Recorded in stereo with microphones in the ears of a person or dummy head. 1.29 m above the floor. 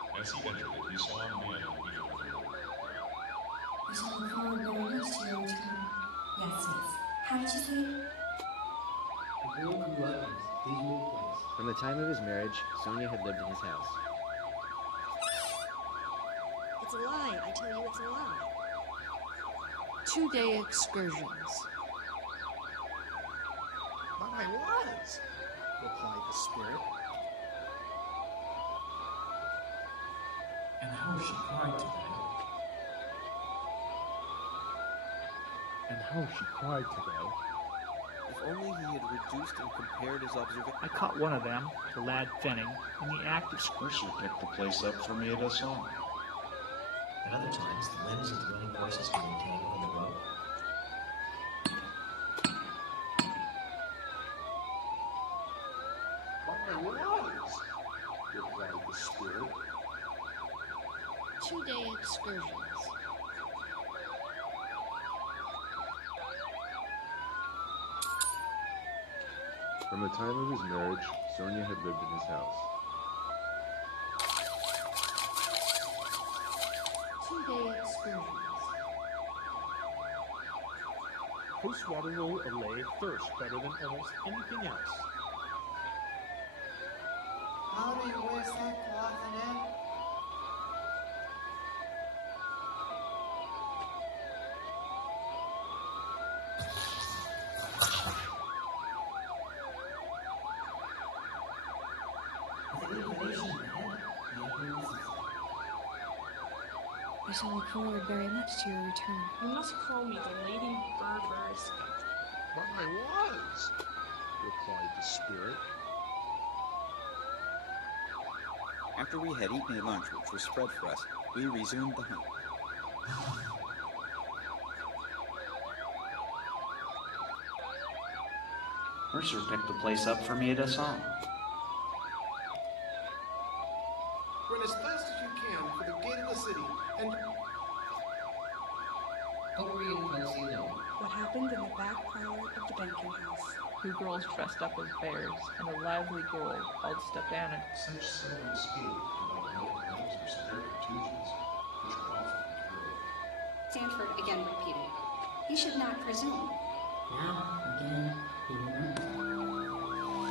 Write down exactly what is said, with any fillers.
As he entered it, he saw a man in evil form. You saw him before we were next to your return? Yes, yes. How did you say it? The boy grew up in this dismal place. From the time of his marriage, Sonia had lived in his house. It's a lie. I tell you, it's a lie. Two-day excursions. But I was, replied the spirit. And how she cried today. And how she cried today. If only he had reduced and compared his observation. I caught one of them, the lad Fenning, in the act of expressly picked the place up for me at a song. At other times, the limbs of the running horses were entangled in the rope. My lies, replied the spirit. Two-day excursions. From the time of his marriage, Sonia had lived in his house. Two-day excursions. Post Waterloo allay thirst better than almost anything else. How do you wear sackcloth and egg? I shall look forward very much to your return. You must call me the Lady Barbariska. But I was, replied the spirit. After we had eaten a lunch which was spread for us, we resumed the hunt. Mercer picked the place up for me at a song. Run as fast as you can for the gate of the city, and... Hurry and Kelsey know. What happened in the back parlor of the banking house? Two girls dressed up as bears, and a lively girl called Stefana. Such sudden escape about no elves or severe contusions, which are often incurred. Sanford again repeated, he should not presume. Now, again, he won't.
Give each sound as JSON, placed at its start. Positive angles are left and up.
{"t": 0.1, "sound": "a man speaking", "side_deg": -45, "distance_m": 5.0}
{"t": 3.9, "sound": "a woman speaking", "side_deg": -75, "distance_m": 8.5}
{"t": 9.4, "sound": "a man speaking", "side_deg": -75, "distance_m": 4.0}
{"t": 11.6, "sound": "a man speaking", "side_deg": 10, "distance_m": 0.7}
{"t": 15.2, "sound": "a cupboard door", "side_deg": 35, "distance_m": 0.7}
{"t": 16.8, "sound": "a woman speaking", "side_deg": -45, "distance_m": 0.9}
{"t": 20.1, "sound": "a woman speaking", "side_deg": -55, "distance_m": 0.5}
{"t": 24.2, "sound": "a man speaking", "side_deg": -70, "distance_m": 1.4}
{"t": 30.8, "sound": "a man speaking", "side_deg": -85, "distance_m": 6.5}
{"t": 35.9, "sound": "a man speaking", "side_deg": 15, "distance_m": 0.6}
{"t": 38.3, "sound": "a man speaking", "side_deg": 55, "distance_m": 0.6}
{"t": 40.8, "sound": "a man speaking", "side_deg": -10, "distance_m": 0.5}
{"t": 43.8, "sound": "a man speaking", "side_deg": 35, "distance_m": 2.5}
{"t": 47.2, "sound": "a man speaking", "side_deg": -85, "distance_m": 6.5}
{"t": 49.1, "sound": "dripping", "side_deg": 15, "distance_m": 1.1}
{"t": 51.6, "sound": "hammering", "side_deg": -70, "distance_m": 1.5}
{"t": 56.5, "sound": "a man speaking", "side_deg": 45, "distance_m": 3.0}
{"t": 61.4, "sound": "a woman speaking", "side_deg": -40, "distance_m": 1.2}
{"t": 68.0, "sound": "a dropped coin", "side_deg": -40, "distance_m": 1.3}
{"t": 69.9, "sound": "a man speaking", "side_deg": -10, "distance_m": 0.7}
{"t": 74.2, "sound": "crumpling", "side_deg": 25, "distance_m": 1.0}
{"t": 77.2, "sound": "a woman speaking", "side_deg": 65, "distance_m": 2.0}
{"t": 81.6, "sound": "a man speaking", "side_deg": -15, "distance_m": 0.7}
{"t": 87.7, "sound": "a woman speaking", "side_deg": 60, "distance_m": 5.5}
{"t": 96.6, "sound": "sawing", "side_deg": -20, "distance_m": 9.0}
{"t": 102.7, "sound": "a man speaking", "side_deg": 20, "distance_m": 9.5}
{"t": 107.3, "sound": "a woman speaking", "side_deg": -55, "distance_m": 1.0}
{"t": 109.4, "sound": "a woman speaking", "side_deg": -75, "distance_m": 1.9}
{"t": 112.5, "sound": "a man speaking", "side_deg": 75, "distance_m": 0.8}
{"t": 119.0, "sound": "a man speaking", "side_deg": 60, "distance_m": 0.5}
{"t": 123.0, "sound": "a phone buzzing", "side_deg": -90, "distance_m": 2.5}
{"t": 129.1, "sound": "a man speaking", "side_deg": 0, "distance_m": 3.0}
{"t": 134.5, "sound": "a man speaking", "side_deg": -60, "distance_m": 3.0}
{"t": 139.6, "sound": "a man speaking", "side_deg": -45, "distance_m": 7.5}
{"t": 141.0, "sound": "a woman speaking", "side_deg": -35, "distance_m": 2.5}
{"t": 143.8, "sound": "a woman speaking", "side_deg": -5, "distance_m": 1.1}
{"t": 147.8, "sound": "a man speaking", "side_deg": 70, "distance_m": 8.5}
{"t": 153.7, "sound": "a woman speaking", "side_deg": 85, "distance_m": 4.0}
{"t": 157.1, "sound": "a man speaking", "side_deg": -55, "distance_m": 5.0}
{"t": 159.0, "sound": "a microwave", "side_deg": 0, "distance_m": 2.5}